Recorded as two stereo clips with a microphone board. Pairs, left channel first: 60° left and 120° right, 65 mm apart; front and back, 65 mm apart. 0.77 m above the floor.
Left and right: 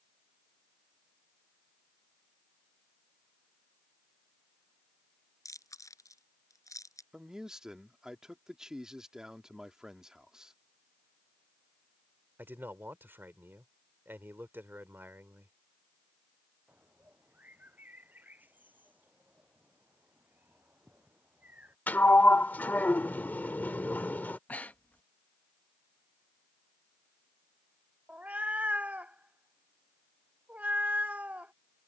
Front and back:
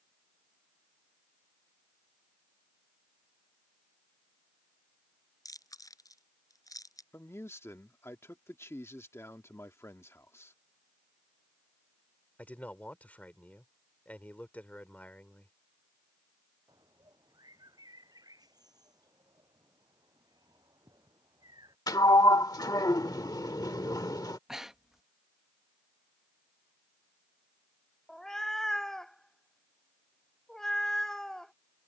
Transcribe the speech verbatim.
From Houston, I took the cheeses down to my friend's house. I did not want to frighten you, and he looked at her admiringly.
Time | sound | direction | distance
5.5 | chewing | 25° left | ?
7.1 | a man speaking | 40° right | ?
12.4 | a man speaking | 65° right | ?
16.7 | a bird | 175° left | ?
21.9 | a sliding door | straight ahead | ?
24.5 | breathing | 105° left | ?
28.1 | a cat meowing | 75° right | ?